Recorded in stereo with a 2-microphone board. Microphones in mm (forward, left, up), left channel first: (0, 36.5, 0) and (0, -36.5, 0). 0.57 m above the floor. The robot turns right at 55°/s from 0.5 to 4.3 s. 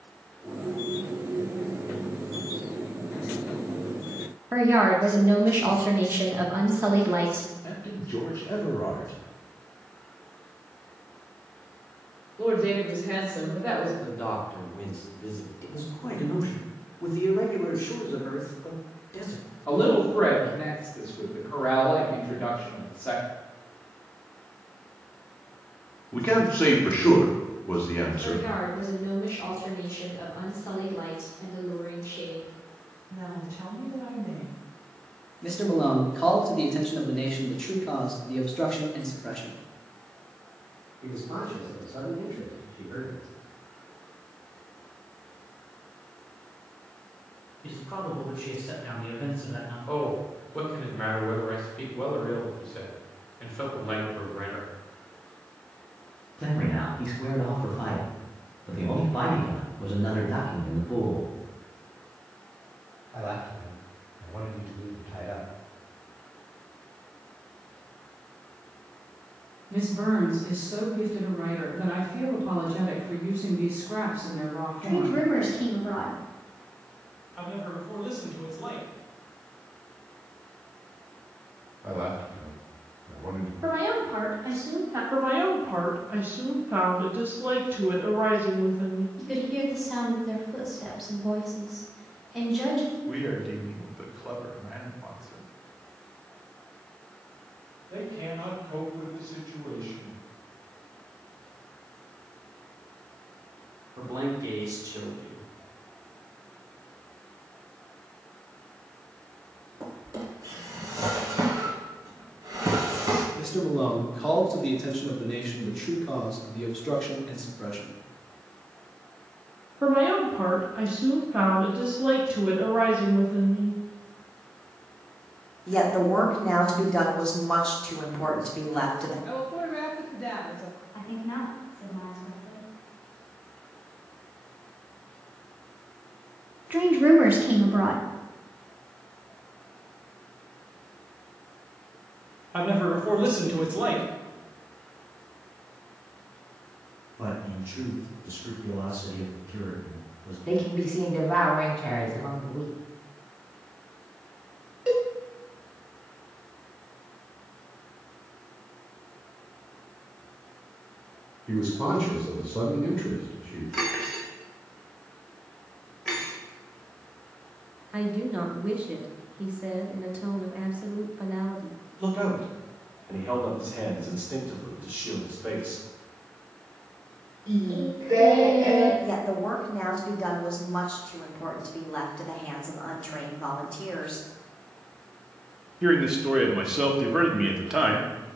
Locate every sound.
4.5 s a woman speaking: 30° right (ahead or behind), 0.7 m
7.6 s a man speaking: 35° left (ahead or behind), 0.7 m
12.4 s a woman speaking: 20° right (ahead or behind), 1.5 m
14.0 s a man speaking: 20° left (ahead or behind), 0.9 m
15.6 s a man speaking: 40° left (ahead or behind), 0.9 m
19.7 s a woman speaking: 20° left (ahead or behind), 1.4 m
26.1 s a man speaking: 25° left (ahead or behind), 0.8 m
28.2 s a woman speaking: 35° left (ahead or behind), 1.4 m
33.1 s a woman speaking: 45° right (ahead or behind), 1.9 m
35.4 s a man speaking: 10° left (ahead or behind), 0.8 m
41.0 s a man speaking: 60° right (ahead or behind), 1.8 m
47.6 s a man speaking: centre (ahead or behind), 1.1 m
49.9 s a man speaking: 10° left (ahead or behind), 1.4 m
56.4 s a man speaking: 5° left (ahead or behind), 0.9 m
63.1 s a man speaking: 30° right (ahead or behind), 1.8 m
69.7 s a woman speaking: 30° right (ahead or behind), 1.0 m
74.8 s a woman speaking: 20° left (ahead or behind), 1.7 m
77.4 s a man speaking: 5° right (ahead or behind), 2 m
81.8 s a man speaking: 30° right (ahead or behind), 1.3 m
83.6 s a woman speaking: 40° right (ahead or behind), 1.2 m
85.1 s a woman speaking: 25° right (ahead or behind), 0.7 m
89.2 s a woman speaking: centre (ahead or behind), 1.3 m
93.1 s a man speaking: 5° right (ahead or behind), 0.7 m
97.9 s a man speaking: 70° right (ahead or behind), 2 m
104.0 s a man speaking: 55° right (ahead or behind), 1.3 m
109.8 s a drawer: 60° right (ahead or behind), 1.8 m
113.3 s a man speaking: 5° left (ahead or behind), 0.8 m
119.8 s a woman speaking: 15° right (ahead or behind), 0.6 m
125.7 s a woman speaking: 10° left (ahead or behind), 0.9 m
129.2 s a woman speaking: 15° left (ahead or behind), 0.7 m
130.9 s a woman speaking: 40° left (ahead or behind), 1.6 m
136.7 s a woman speaking: 25° right (ahead or behind), 0.7 m
142.5 s a man speaking: 20° right (ahead or behind), 1.0 m
147.2 s a man speaking: 35° right (ahead or behind), 1.4 m
150.5 s a woman speaking: 10° left (ahead or behind), 1.3 m
154.9 s a cowbell: 15° right (ahead or behind), 0.9 m
161.5 s a man speaking: centre (ahead or behind), 1.2 m
163.7 s cutlery clinking: 10° left (ahead or behind), 1.0 m
167.9 s a woman speaking: 20° right (ahead or behind), 0.6 m
172.0 s a man speaking: 25° right (ahead or behind), 1.5 m
177.5 s singing: 60° right (ahead or behind), 1.0 m
179.0 s a woman speaking: 15° left (ahead or behind), 0.8 m
185.8 s a man speaking: 10° right (ahead or behind), 0.6 m